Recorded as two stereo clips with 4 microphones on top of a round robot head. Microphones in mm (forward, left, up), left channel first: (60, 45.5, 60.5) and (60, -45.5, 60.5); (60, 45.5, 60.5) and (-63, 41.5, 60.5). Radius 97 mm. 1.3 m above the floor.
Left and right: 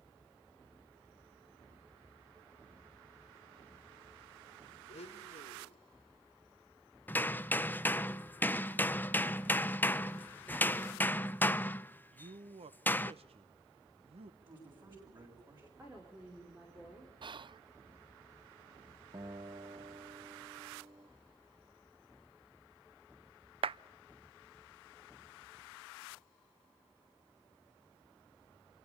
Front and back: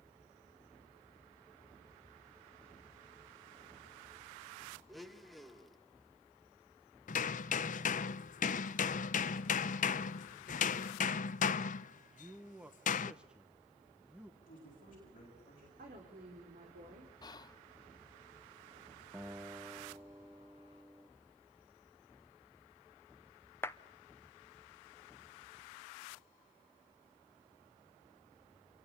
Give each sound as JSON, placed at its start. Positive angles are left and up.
{"t": 4.9, "sound": "a blender", "azimuth_deg": 90, "distance_m": 1.0}
{"t": 7.1, "sound": "hammering", "azimuth_deg": 20, "distance_m": 0.5}
{"t": 12.1, "sound": "a man speaking", "azimuth_deg": -95, "distance_m": 1.2}
{"t": 14.4, "sound": "a man speaking", "azimuth_deg": -50, "distance_m": 7.5}
{"t": 15.8, "sound": "a woman speaking", "azimuth_deg": -165, "distance_m": 4.5}
{"t": 17.2, "sound": "whispering", "azimuth_deg": -55, "distance_m": 0.5}
{"t": 19.1, "sound": "a guitar", "azimuth_deg": -100, "distance_m": 0.8}
{"t": 23.6, "sound": "a clap", "azimuth_deg": -70, "distance_m": 0.6}